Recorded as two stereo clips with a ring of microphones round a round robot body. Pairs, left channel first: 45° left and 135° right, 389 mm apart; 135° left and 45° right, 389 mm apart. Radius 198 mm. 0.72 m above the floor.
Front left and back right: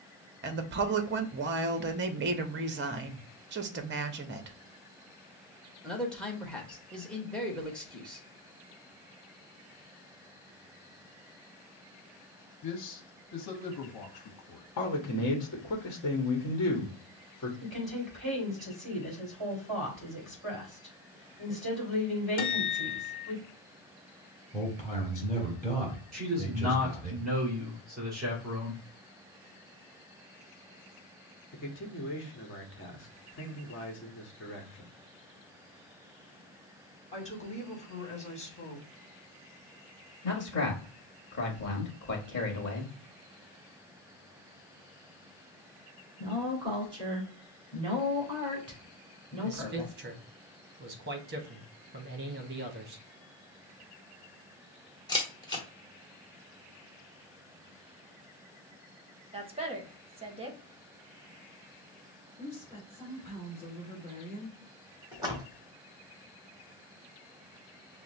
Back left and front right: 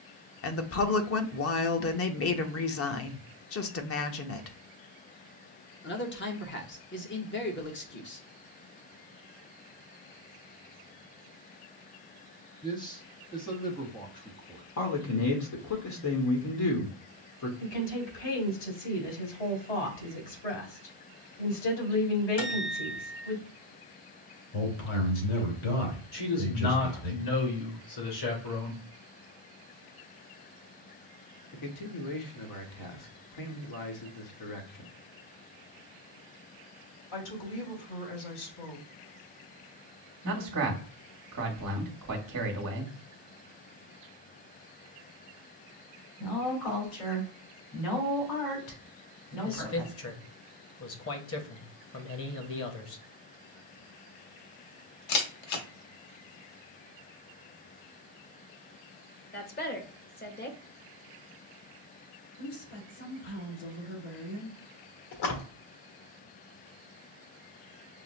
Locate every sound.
0.4 s a woman speaking: 175° left, 0.6 m
5.8 s a man speaking: 130° left, 1.0 m
12.6 s a man speaking: 55° left, 1.3 m
14.8 s a man speaking: 90° left, 1.1 m
17.6 s a woman speaking: 135° left, 3 m
22.4 s a guitar: 95° left, 1.3 m
24.5 s a man speaking: 125° left, 2.5 m
26.1 s a man speaking: 155° left, 3 m
31.5 s a man speaking: 100° left, 1.2 m
37.1 s a woman speaking: 120° left, 1.9 m
40.2 s a man speaking: 5° right, 1.4 m
46.2 s a woman speaking: 145° left, 3.5 m
49.4 s a man speaking: 175° left, 1.1 m
55.1 s a camera shutter: 125° left, 1.3 m
59.3 s a woman speaking: 165° left, 1.1 m
62.4 s a woman speaking: 130° left, 3 m
65.1 s a splash: 145° left, 1.6 m